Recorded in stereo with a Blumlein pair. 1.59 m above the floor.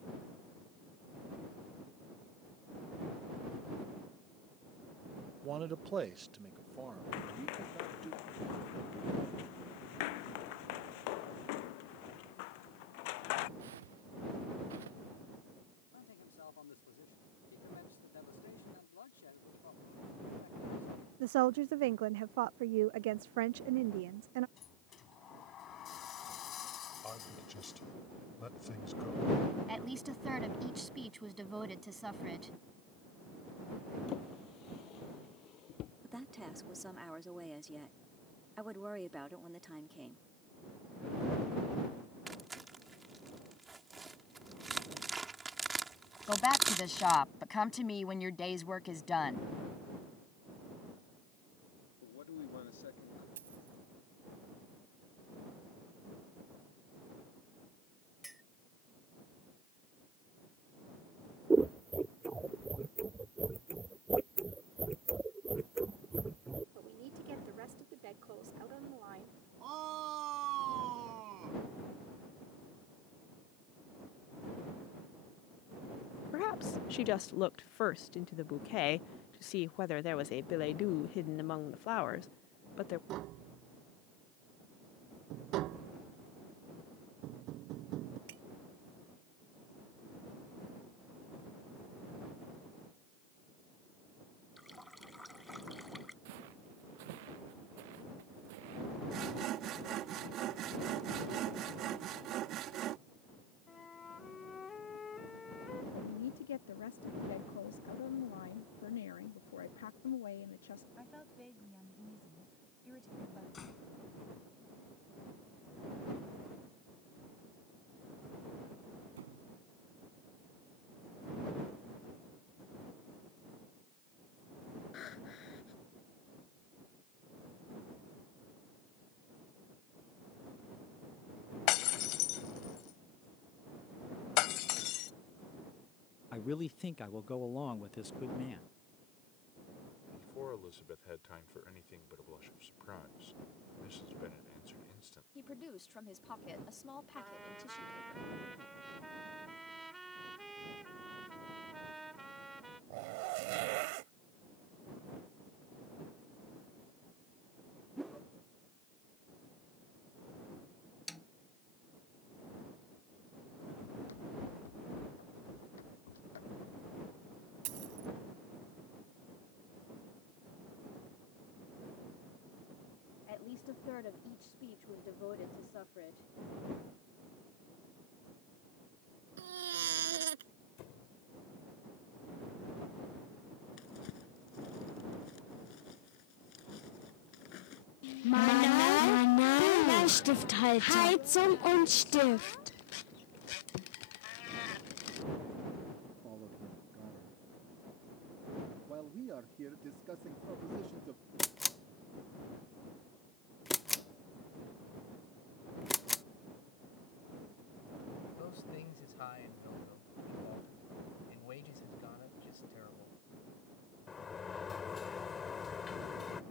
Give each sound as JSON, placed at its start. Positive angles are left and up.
{"t": 5.4, "sound": "a man speaking", "azimuth_deg": -35}
{"t": 7.1, "sound": "running footsteps", "azimuth_deg": 45}
{"t": 13.6, "sound": "footsteps", "azimuth_deg": -60}
{"t": 15.9, "sound": "a man speaking", "azimuth_deg": 65}
{"t": 21.2, "sound": "a woman speaking", "azimuth_deg": -50}
{"t": 24.6, "sound": "a sliding door", "azimuth_deg": 30}
{"t": 27.0, "sound": "a man speaking", "azimuth_deg": 15}
{"t": 29.7, "sound": "a woman speaking", "azimuth_deg": -10}
{"t": 34.1, "sound": "a drawer", "azimuth_deg": 35}
{"t": 36.0, "sound": "a woman speaking", "azimuth_deg": -5}
{"t": 42.3, "sound": "tearing paper", "azimuth_deg": -10}
{"t": 46.3, "sound": "a woman speaking", "azimuth_deg": 15}
{"t": 52.0, "sound": "a man speaking", "azimuth_deg": 60}
{"t": 53.4, "sound": "a dropped coin", "azimuth_deg": -65}
{"t": 58.2, "sound": "a clink", "azimuth_deg": 0}
{"t": 61.5, "sound": "scissors", "azimuth_deg": -10}
{"t": 66.8, "sound": "a woman speaking", "azimuth_deg": -45}
{"t": 69.6, "sound": "a shout", "azimuth_deg": -35}
{"t": 76.3, "sound": "a woman speaking", "azimuth_deg": 40}
{"t": 83.1, "sound": "tapping", "azimuth_deg": -35}
{"t": 88.3, "sound": "breaking glass", "azimuth_deg": -50}
{"t": 94.6, "sound": "a running tap", "azimuth_deg": 5}
{"t": 96.2, "sound": "footsteps", "azimuth_deg": -50}
{"t": 99.1, "sound": "sawing", "azimuth_deg": -35}
{"t": 103.7, "sound": "a flute", "azimuth_deg": 20}
{"t": 105.9, "sound": "a woman speaking", "azimuth_deg": 60}
{"t": 111.0, "sound": "a woman speaking", "azimuth_deg": 5}
{"t": 113.5, "sound": "a door slam", "azimuth_deg": 25}
{"t": 119.2, "sound": "a squeak", "azimuth_deg": -65}
{"t": 124.9, "sound": "breathing", "azimuth_deg": 30}
{"t": 131.7, "sound": "breaking glass", "azimuth_deg": 40}
{"t": 136.3, "sound": "a man speaking", "azimuth_deg": 15}
{"t": 140.1, "sound": "a man speaking", "azimuth_deg": 30}
{"t": 145.3, "sound": "a woman speaking", "azimuth_deg": 15}
{"t": 147.2, "sound": "a trumpet", "azimuth_deg": -5}
{"t": 152.9, "sound": "a zipper", "azimuth_deg": -45}
{"t": 158.0, "sound": "a whoosh", "azimuth_deg": -5}
{"t": 161.1, "sound": "a snare drum", "azimuth_deg": 5}
{"t": 163.8, "sound": "running footsteps", "azimuth_deg": 65}
{"t": 167.7, "sound": "a dropped coin", "azimuth_deg": -45}
{"t": 173.3, "sound": "a woman speaking", "azimuth_deg": 50}
{"t": 179.4, "sound": "a baby crying", "azimuth_deg": -60}
{"t": 180.8, "sound": "a squeak", "azimuth_deg": 40}
{"t": 183.8, "sound": "a drawer", "azimuth_deg": 40}
{"t": 188.0, "sound": "a cupboard door", "azimuth_deg": 50}
{"t": 194.2, "sound": "a cat meowing", "azimuth_deg": 45}
{"t": 196.2, "sound": "a man speaking", "azimuth_deg": -30}
{"t": 201.4, "sound": "a camera shutter", "azimuth_deg": 5}
{"t": 208.3, "sound": "a man speaking", "azimuth_deg": 55}
{"t": 214.1, "sound": "a sliding door", "azimuth_deg": 20}